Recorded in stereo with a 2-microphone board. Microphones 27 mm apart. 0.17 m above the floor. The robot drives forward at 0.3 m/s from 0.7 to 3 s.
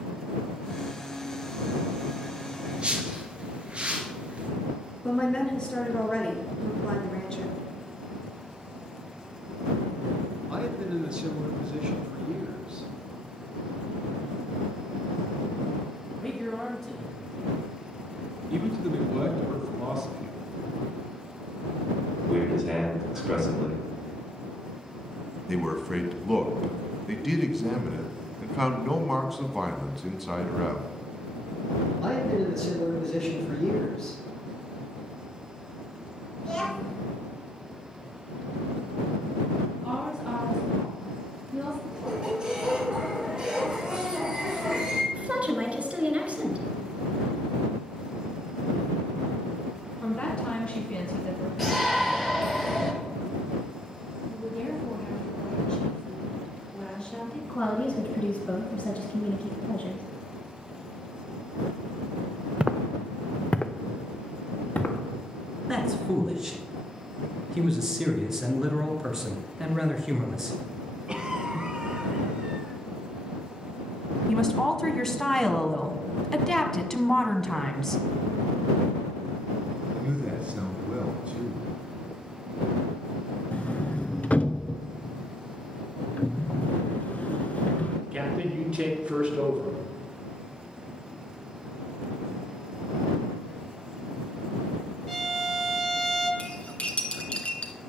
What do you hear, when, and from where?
2.8 s a whoosh: 40° right (ahead or behind), 3 m
5.0 s a woman speaking: 30° left (ahead or behind), 3 m
10.5 s a man speaking: 35° right (ahead or behind), 1.6 m
16.2 s a man speaking: 15° left (ahead or behind), 4.5 m
18.5 s a man speaking: 20° right (ahead or behind), 1.3 m
22.2 s a man speaking: 15° right (ahead or behind), 5.5 m
25.5 s a man speaking: 5° right (ahead or behind), 1.1 m
32.0 s a man speaking: 10° left (ahead or behind), 3.5 m
36.4 s a child speaking: 25° left (ahead or behind), 3.5 m
39.8 s a woman speaking: 20° right (ahead or behind), 2.5 m
41.9 s a squeak: 30° right (ahead or behind), 3.5 m
45.1 s a woman speaking: 50° right (ahead or behind), 2.5 m
50.0 s a woman speaking: 40° left (ahead or behind), 1.7 m
51.6 s a shout: 5° left (ahead or behind), 4 m
54.2 s a woman speaking: 30° left (ahead or behind), 4.5 m
57.5 s a woman speaking: 55° left (ahead or behind), 1.6 m
62.6 s footsteps: 35° right (ahead or behind), 0.6 m; by 65.0 s 75° left (ahead or behind), 2.0 m
65.7 s a man speaking: 20° right (ahead or behind), 2.0 m
71.1 s a cough: 35° right (ahead or behind), 1.2 m
74.3 s a woman speaking: 20° left (ahead or behind), 1.1 m
79.9 s a man speaking: 45° right (ahead or behind), 2.5 m
83.5 s a sliding door: 60° left (ahead or behind), 0.5 m
88.1 s a man speaking: 45° right (ahead or behind), 3 m
95.1 s a violin: 15° left (ahead or behind), 5.5 m
96.4 s cutlery clinking: 50° left (ahead or behind), 1.5 m